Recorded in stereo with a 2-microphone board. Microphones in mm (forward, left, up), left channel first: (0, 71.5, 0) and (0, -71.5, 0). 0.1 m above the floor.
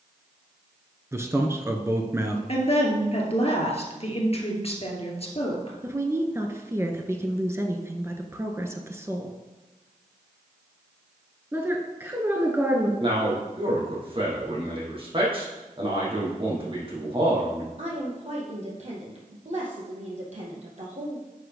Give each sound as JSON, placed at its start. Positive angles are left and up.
{"t": 1.1, "sound": "a man speaking", "side_deg": -20, "distance_m": 1.1}
{"t": 2.5, "sound": "a woman speaking", "side_deg": 45, "distance_m": 2.0}
{"t": 5.8, "sound": "a woman speaking", "side_deg": -20, "distance_m": 1.2}
{"t": 11.5, "sound": "a woman speaking", "side_deg": -15, "distance_m": 1.2}
{"t": 13.0, "sound": "a man speaking", "side_deg": -40, "distance_m": 3.5}
{"t": 17.8, "sound": "a woman speaking", "side_deg": -55, "distance_m": 3.5}